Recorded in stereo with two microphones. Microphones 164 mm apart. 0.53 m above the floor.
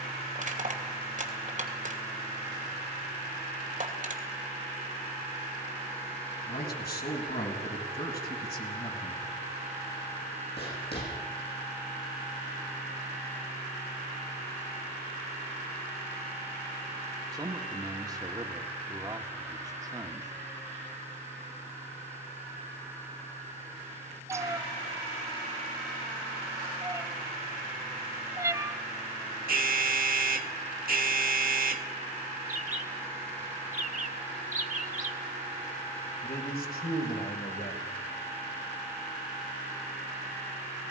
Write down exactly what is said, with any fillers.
Lights were so bright that at first he could see nothing. Somewhat remains, however, for after its change. It is true that I am a rebel.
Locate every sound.
0.3 s crushing: 50° right (ahead or behind), 2.5 m
6.4 s a man speaking: 80° left, 3.5 m
10.6 s writing: 85° left, 7.5 m
17.3 s a man speaking: 20° right (ahead or behind), 1.3 m
24.3 s a cat meowing: 20° right (ahead or behind), 0.9 m
29.5 s an alarm: 60° right (ahead or behind), 1.1 m
32.5 s a bird: 55° right (ahead or behind), 1.0 m
36.2 s a man speaking: 65° left (ahead or behind), 3 m